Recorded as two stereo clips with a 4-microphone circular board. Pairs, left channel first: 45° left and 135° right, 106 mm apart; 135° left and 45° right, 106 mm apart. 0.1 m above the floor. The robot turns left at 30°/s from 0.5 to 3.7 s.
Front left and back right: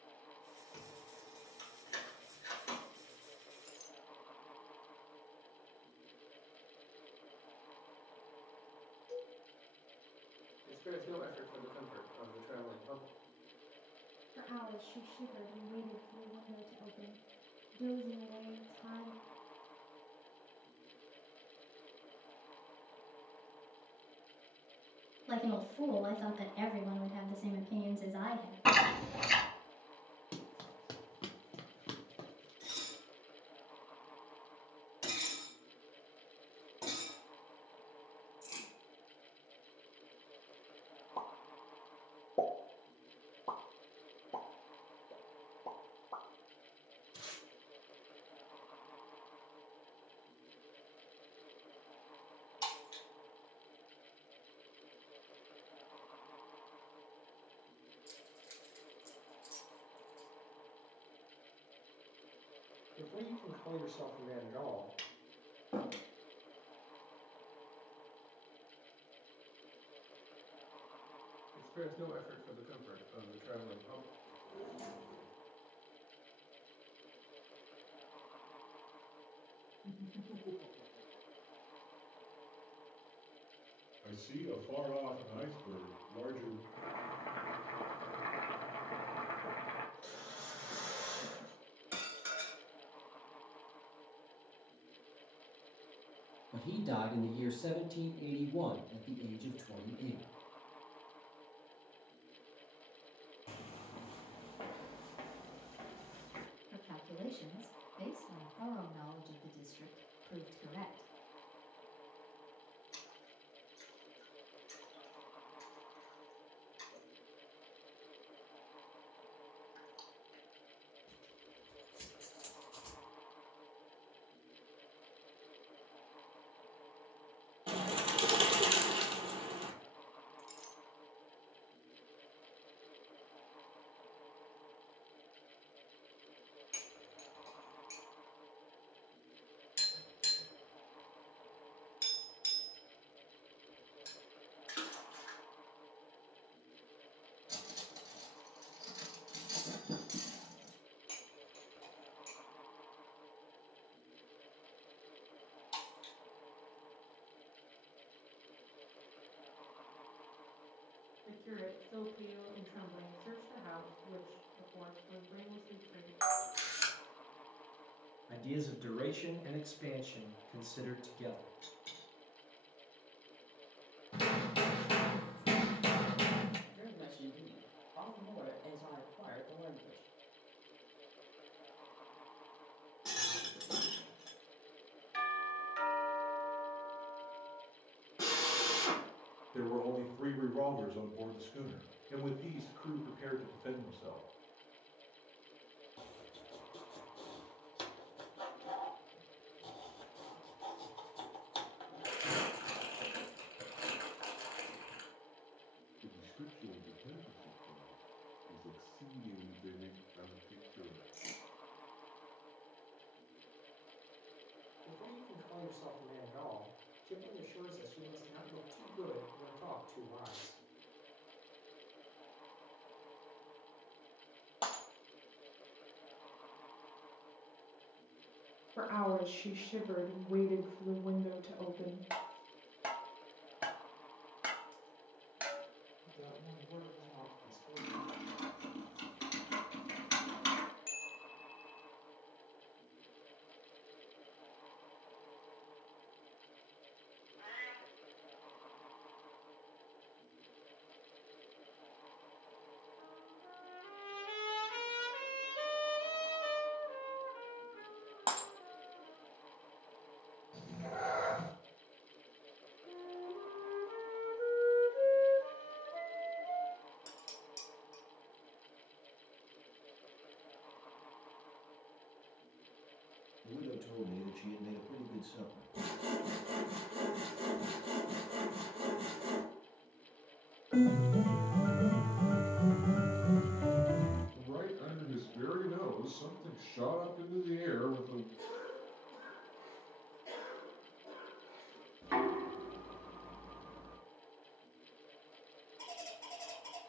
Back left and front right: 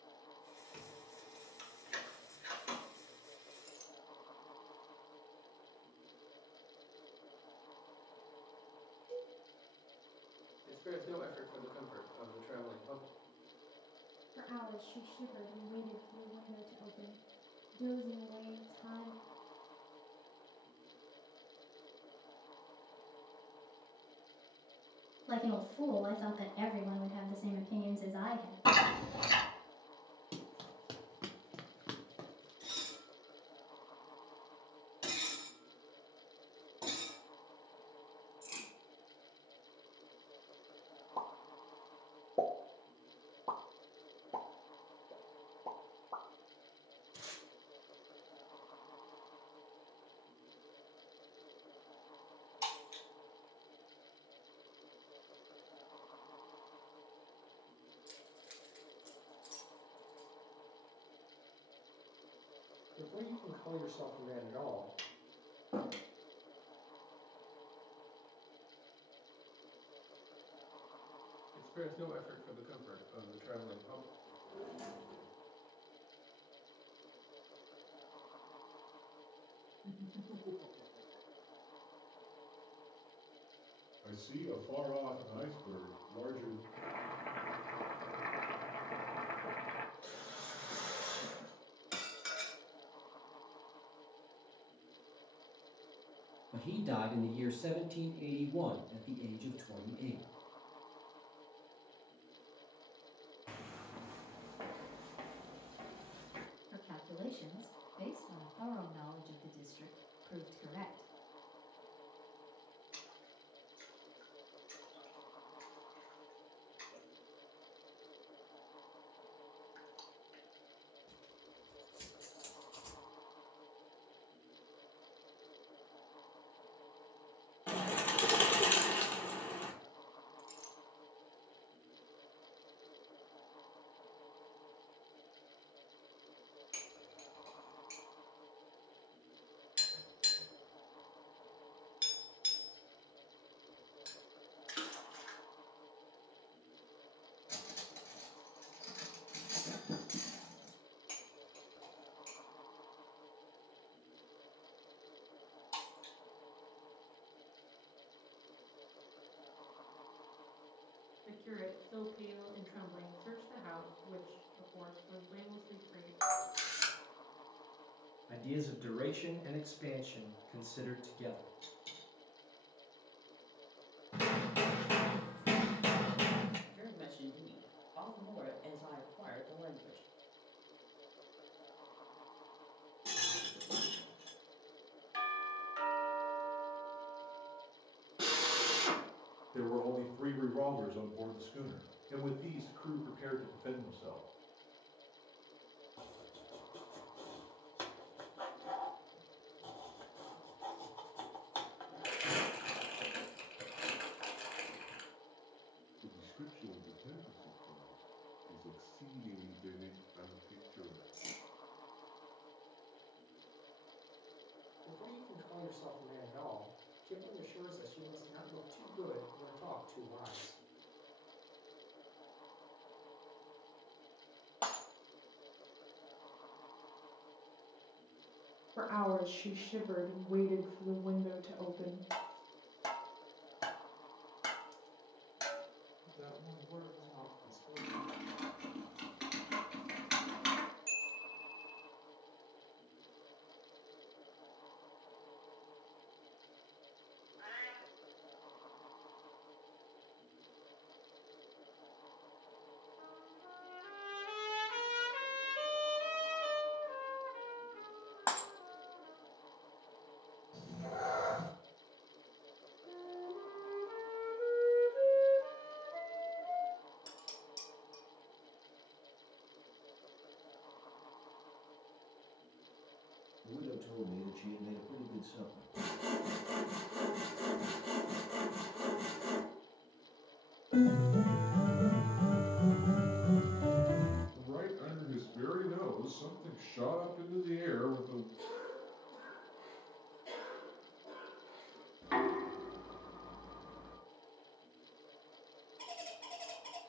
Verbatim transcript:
It spares no effort for the comfort of the traveling public. For hours she shivered and waited for the window to open, dozing away time Like an old fool, I thought that everyone would have the same opinions as I had. Before you can call yourself a man at all, it spares no effort for the comfort of the traveling public. I see a far off an iceberg larger. He died in the year seventeen eighty-one at the age of twenty-eight. Her calculations, based on a thorough knowledge of the district, proved correct. The curate, so pale and trembling, searched the house, which, of course, was blamelessly free. Ideas of duration and expansion considered together. Very much indeed. All the more as I acquired the language. There were only three revolvers on board the schooner, and with these the crew prepared to defend themselves. The description of the Tempest of Cloud is exceedingly vivid and picturesque. Before you can call yourself a man at all, Kipling assures us you must not look too good nor talk too wise. For hours she shivered and waited for the window to open. That one word was not to be spoken. The widow told me that she had made a pretty good supper. Right under his very nose, something shot up into the air with a...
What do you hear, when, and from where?
0.7 s keys jangling: 60° left, 1.4 m; by 2.8 s straight ahead, 1.4 m
3.6 s a clink: 10° left, 1.5 m; by 3.9 s 5° left, 1.5 m
9.1 s a cowbell: 145° left, 1.1 m
10.7 s a man speaking: 80° left, 2 m
14.4 s a woman speaking: 150° left, 1.6 m
25.3 s a woman speaking: 135° left, 1.9 m
28.6 s chewing: 130° left, 0.6 m
30.3 s running footsteps: 30° right, 1.1 m; by 32.5 s 85° left, 1.2 m
32.6 s dishes clattering: 10° right, 1.5 m
38.4 s a crack: 85° left, 1.9 m
41.2 s a pop: 5° left, 1.1 m
47.1 s tape being pulled: straight ahead, 2 m
52.6 s breaking glass: 10° left, 1.2 m
58.1 s keys jangling: 20° left, 1.2 m
63.0 s a man speaking: 40° right, 1.2 m
65.0 s tapping: 20° right, 2.0 m
71.5 s a man speaking: 170° right, 1.5 m
74.3 s a drawer: 45° left, 1.9 m
79.8 s laughter: 50° left, 1.3 m
84.0 s a man speaking: 120° left, 1.5 m
86.6 s boiling: 80° left, 0.7 m
90.0 s a whoosh: 90° left, 1.1 m
91.9 s dishes clattering: 125° right, 0.9 m
96.5 s a man speaking: 25° left, 1.8 m
103.5 s footsteps: 60° left, 0.6 m; by 106.5 s 15° right, 2.0 m
106.7 s a woman speaking: 15° right, 1.2 m
112.9 s a splash: 15° left, 1.3 m
119.8 s crushing: straight ahead, 2 m
121.1 s tearing paper: 5° right, 1.5 m
127.7 s a bird: 155° right, 0.6 m
130.4 s a clink: 40° right, 0.7 m
136.7 s cutlery clinking: 95° right, 0.9 m
139.8 s tapping: 15° left, 1.5 m
144.7 s a splash: 75° left, 1.4 m
147.5 s cutlery clinking: 165° right, 1.0 m
151.1 s cutlery clinking: 60° left, 2 m
155.7 s breaking glass: 75° left, 1.6 m
161.3 s a woman speaking: 145° right, 1.7 m
166.2 s a camera shutter: 90° right, 1.1 m
168.3 s a man speaking: 115° left, 1.1 m
171.6 s a dropped coin: 115° left, 1.3 m
174.1 s hammering: 65° left, 1.1 m
176.7 s a woman speaking: 40° left, 1.9 m
183.1 s a rattle: 50° right, 0.9 m
185.1 s a doorbell: 30° right, 1.8 m
188.2 s a drill: 10° right, 1.3 m
189.5 s a man speaking: 35° right, 1.7 m
196.0 s chopping: 65° left, 0.6 m
202.0 s crumpling: 125° right, 1.8 m
206.0 s a man speaking: 45° left, 1.7 m
211.1 s a crack: 115° left, 0.8 m
214.8 s a man speaking: 95° left, 1.7 m
220.2 s tape being pulled: 140° left, 0.7 m
224.6 s breaking glass: 65° left, 1.3 m
228.8 s a woman speaking: 10° right, 1.9 m
232.1 s tapping: 160° left, 0.6 m
236.1 s a woman speaking: 5° left, 1.9 m
237.8 s typing on a keyboard: 35° left, 2 m
240.9 s a chime: 65° right, 1.3 m
247.4 s a cat meowing: straight ahead, 1.9 m
253.0 s a trumpet: 35° left, 1.0 m
258.3 s breaking glass: 155° right, 0.8 m
260.5 s a cat meowing: 120° left, 0.5 m
262.9 s a flute: 55° left, 1.0 m
267.1 s dishes clattering: 95° left, 1.6 m
273.4 s a man speaking: 35° right, 1.8 m
275.7 s sawing: 135° right, 0.9 m
280.7 s a piano: 135° left, 1.3 m
284.4 s a man speaking: 25° left, 1.7 m
288.4 s a cough: 90° left, 1.8 m
292.0 s knocking: 110° right, 0.8 m
295.8 s a bird: 75° left, 1.0 m